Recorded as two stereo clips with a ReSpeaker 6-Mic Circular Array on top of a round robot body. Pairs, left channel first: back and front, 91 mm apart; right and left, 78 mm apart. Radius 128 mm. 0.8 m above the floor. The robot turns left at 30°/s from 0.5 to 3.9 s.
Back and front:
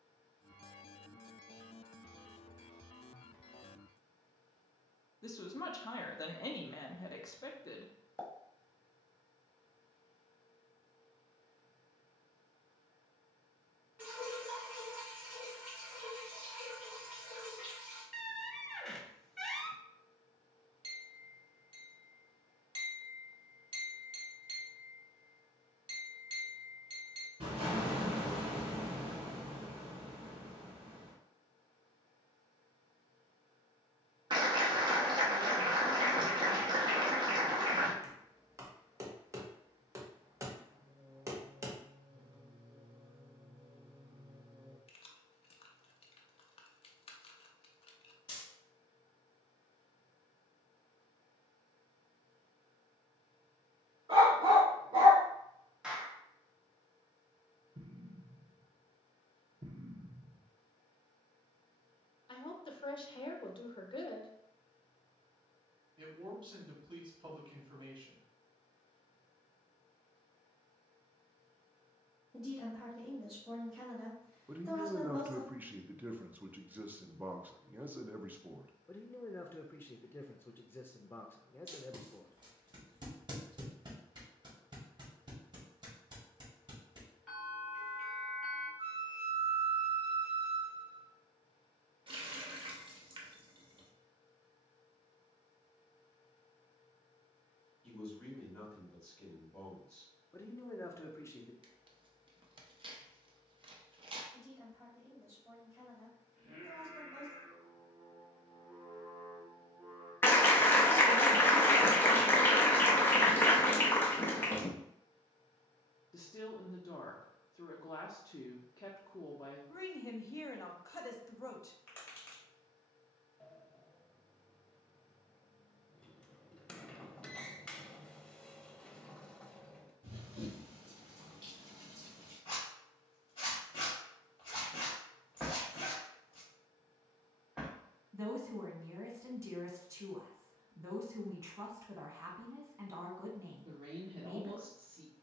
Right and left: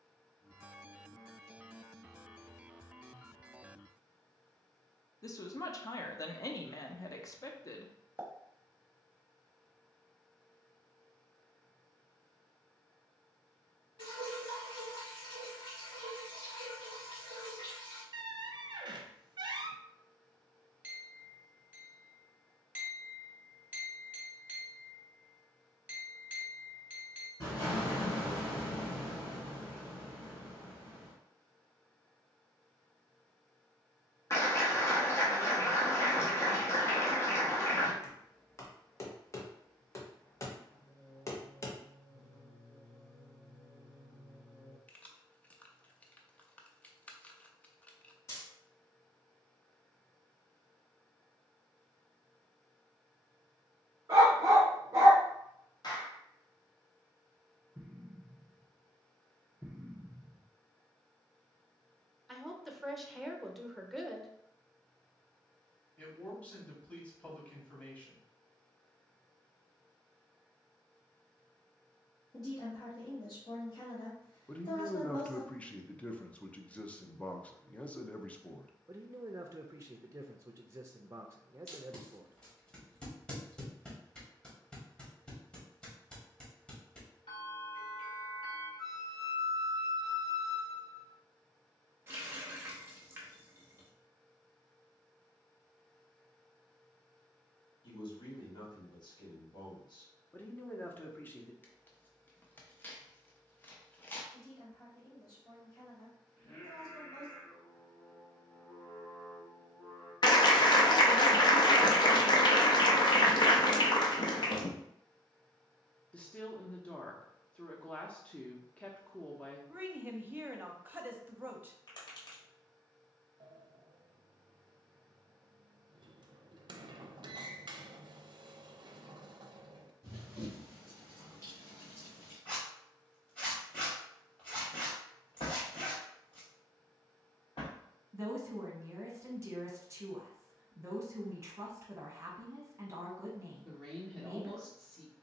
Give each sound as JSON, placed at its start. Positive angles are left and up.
{"t": 5.2, "sound": "a woman speaking", "azimuth_deg": -135, "distance_m": 0.7}
{"t": 8.2, "sound": "a pop", "azimuth_deg": 125, "distance_m": 1.1}
{"t": 14.0, "sound": "dripping", "azimuth_deg": -75, "distance_m": 1.9}
{"t": 18.1, "sound": "a squeak", "azimuth_deg": 95, "distance_m": 0.6}
{"t": 20.8, "sound": "a clink", "azimuth_deg": 20, "distance_m": 1.2}
{"t": 27.4, "sound": "an explosion", "azimuth_deg": -35, "distance_m": 1.6}
{"t": 34.3, "sound": "a clap", "azimuth_deg": -40, "distance_m": 1.1}
{"t": 38.0, "sound": "knocking", "azimuth_deg": -50, "distance_m": 1.0}
{"t": 40.7, "sound": "singing", "azimuth_deg": -35, "distance_m": 1.0}
{"t": 44.9, "sound": "keys jangling", "azimuth_deg": -165, "distance_m": 0.5}
{"t": 48.3, "sound": "a dropped coin", "azimuth_deg": -140, "distance_m": 0.7}
{"t": 54.1, "sound": "a dog barking", "azimuth_deg": 35, "distance_m": 1.1}
{"t": 55.8, "sound": "a clap", "azimuth_deg": -80, "distance_m": 1.2}
{"t": 57.8, "sound": "an explosion", "azimuth_deg": 15, "distance_m": 0.6}
{"t": 62.3, "sound": "a woman speaking", "azimuth_deg": 180, "distance_m": 0.9}
{"t": 66.0, "sound": "a man speaking", "azimuth_deg": -20, "distance_m": 1.5}
{"t": 72.3, "sound": "a woman speaking", "azimuth_deg": -90, "distance_m": 1.4}
{"t": 74.5, "sound": "a man speaking", "azimuth_deg": -40, "distance_m": 0.6}
{"t": 78.9, "sound": "a man speaking", "azimuth_deg": 130, "distance_m": 0.5}
{"t": 81.7, "sound": "tape being pulled", "azimuth_deg": -15, "distance_m": 1.6}
{"t": 87.3, "sound": "a bell", "azimuth_deg": -90, "distance_m": 2.0}
{"t": 88.8, "sound": "a flute", "azimuth_deg": 5, "distance_m": 0.9}
{"t": 92.1, "sound": "a running tap", "azimuth_deg": 25, "distance_m": 0.8}
{"t": 97.8, "sound": "a man speaking", "azimuth_deg": -100, "distance_m": 2.0}
{"t": 100.3, "sound": "a man speaking", "azimuth_deg": -140, "distance_m": 0.9}
{"t": 101.6, "sound": "tearing paper", "azimuth_deg": -25, "distance_m": 0.7}
{"t": 104.3, "sound": "a woman speaking", "azimuth_deg": -60, "distance_m": 2.0}
{"t": 106.4, "sound": "singing", "azimuth_deg": -35, "distance_m": 1.1}
{"t": 110.2, "sound": "a clap", "azimuth_deg": -115, "distance_m": 0.6}
{"t": 116.1, "sound": "a woman speaking", "azimuth_deg": -160, "distance_m": 0.8}
{"t": 119.7, "sound": "a woman speaking", "azimuth_deg": 145, "distance_m": 0.9}
{"t": 121.9, "sound": "tapping", "azimuth_deg": -110, "distance_m": 1.4}
{"t": 123.4, "sound": "a sliding door", "azimuth_deg": 100, "distance_m": 0.6}
{"t": 130.0, "sound": "running footsteps", "azimuth_deg": 30, "distance_m": 1.1}
{"t": 132.4, "sound": "a zipper", "azimuth_deg": -155, "distance_m": 0.6}
{"t": 135.4, "sound": "a drawer", "azimuth_deg": -80, "distance_m": 1.0}
{"t": 138.1, "sound": "a woman speaking", "azimuth_deg": 50, "distance_m": 1.1}
{"t": 143.7, "sound": "a woman speaking", "azimuth_deg": -5, "distance_m": 1.1}